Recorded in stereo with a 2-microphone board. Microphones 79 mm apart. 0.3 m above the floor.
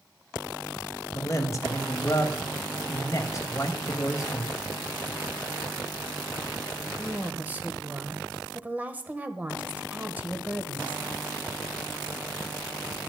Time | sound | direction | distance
1.1 | a man speaking | 40° left (ahead or behind) | 1.2 m
7.0 | a woman speaking | 20° right (ahead or behind) | 0.9 m